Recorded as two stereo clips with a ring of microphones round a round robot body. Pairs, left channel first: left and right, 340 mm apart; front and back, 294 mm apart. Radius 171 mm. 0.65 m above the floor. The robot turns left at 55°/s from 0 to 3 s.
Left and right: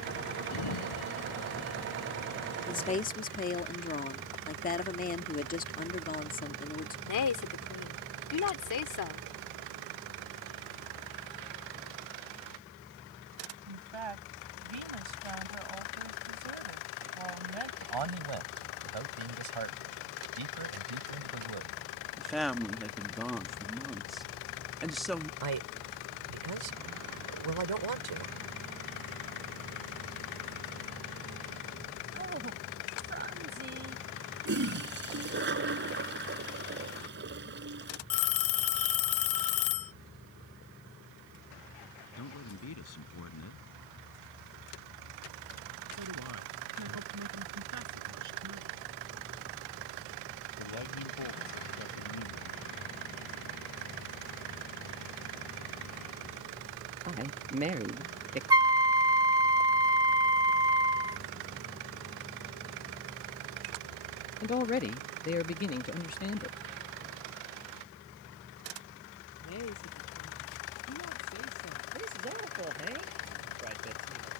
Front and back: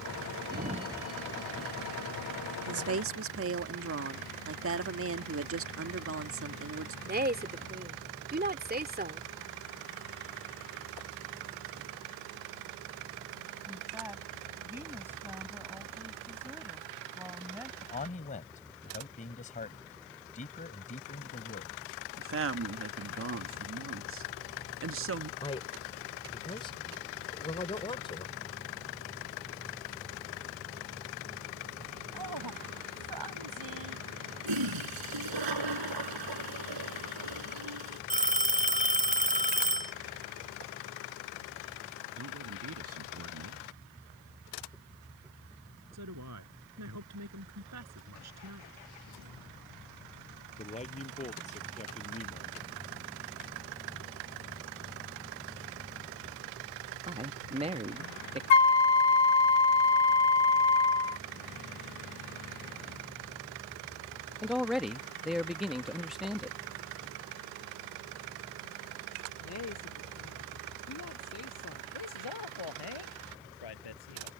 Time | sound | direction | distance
0.5 | a sliding door | 125° left | ?
2.7 | a woman speaking | 170° left | ?
7.0 | a woman speaking | 125° left | ?
13.7 | a woman speaking | 95° right | ?
17.8 | a man speaking | 70° right | ?
22.2 | a woman speaking | straight behind | ?
25.4 | a man speaking | 75° right | ?
32.1 | a woman speaking | 150° right | ?
34.5 | a toilet flushing | 150° right | ?
38.1 | a phone ringing | 115° left | ?
42.2 | a man speaking | 140° left | ?
45.9 | a woman speaking | 130° right | ?
50.6 | a man speaking | 70° left | ?
57.1 | a man speaking | 135° right | ?
58.5 | a flute | 10° right | ?
64.4 | a man speaking | 95° left | ?
69.4 | a woman speaking | 35° left | ?
71.9 | a man speaking | 20° right | ?